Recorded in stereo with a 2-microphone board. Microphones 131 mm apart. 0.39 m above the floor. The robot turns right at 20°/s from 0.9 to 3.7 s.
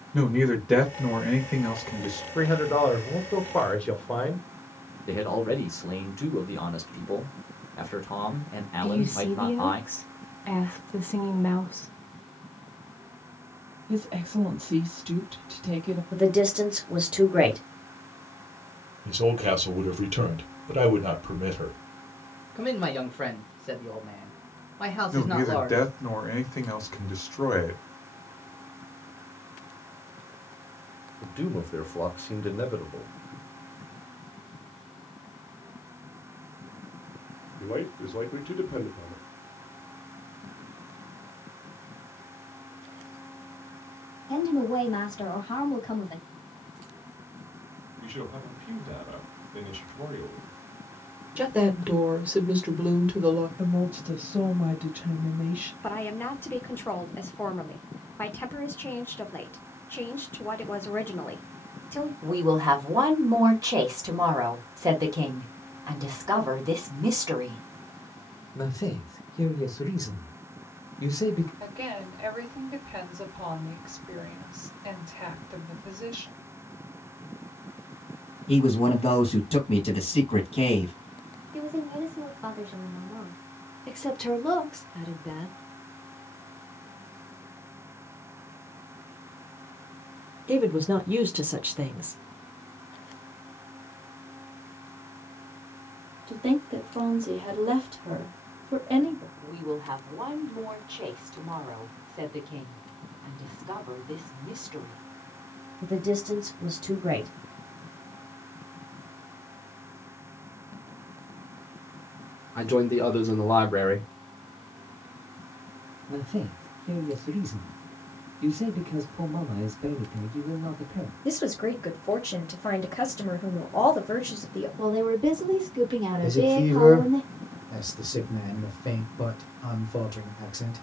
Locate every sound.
0.1 s a man speaking: 5° right (ahead or behind), 0.9 m; by 2.2 s 10° left (ahead or behind), 0.9 m
2.4 s a man speaking: 20° left (ahead or behind), 0.9 m; by 4.4 s 10° left (ahead or behind), 0.9 m
5.1 s a man speaking: 20° left (ahead or behind), 0.9 m
8.8 s a woman speaking: 15° left (ahead or behind), 0.8 m
13.9 s a woman speaking: 45° right (ahead or behind), 2.0 m
16.1 s a woman speaking: 10° right (ahead or behind), 1.1 m
19.1 s a man speaking: 60° right (ahead or behind), 1.4 m
22.6 s a man speaking: 5° left (ahead or behind), 1.0 m
25.1 s a man speaking: 25° left (ahead or behind), 1.1 m
31.2 s a man speaking: 15° left (ahead or behind), 1.0 m
37.6 s a man speaking: 40° left (ahead or behind), 1.3 m
44.3 s a woman speaking: 30° left (ahead or behind), 1.3 m
48.0 s a man speaking: 40° right (ahead or behind), 1.8 m
51.4 s a woman speaking: 10° right (ahead or behind), 1.2 m
53.6 s a woman speaking: 15° right (ahead or behind), 1.5 m
55.8 s a woman speaking: 15° left (ahead or behind), 0.8 m
62.2 s a woman speaking: 25° right (ahead or behind), 1.6 m
68.5 s a man speaking: 25° left (ahead or behind), 1.0 m
71.6 s a woman speaking: 30° right (ahead or behind), 2 m
78.5 s a man speaking: 45° left (ahead or behind), 1.4 m
81.5 s a woman speaking: 15° right (ahead or behind), 1.3 m
83.9 s a woman speaking: 5° left (ahead or behind), 0.9 m
90.5 s a woman speaking: 15° right (ahead or behind), 0.8 m
96.3 s a woman speaking: 45° right (ahead or behind), 1.1 m
99.4 s a woman speaking: 35° right (ahead or behind), 1.8 m
105.8 s a woman speaking: 30° right (ahead or behind), 2 m
112.5 s a man speaking: 20° left (ahead or behind), 0.9 m
116.1 s a man speaking: 50° right (ahead or behind), 1.8 m
121.2 s a woman speaking: 20° left (ahead or behind), 1.0 m
124.8 s a woman speaking: 35° right (ahead or behind), 1.4 m
126.2 s a man speaking: 30° left (ahead or behind), 1.3 m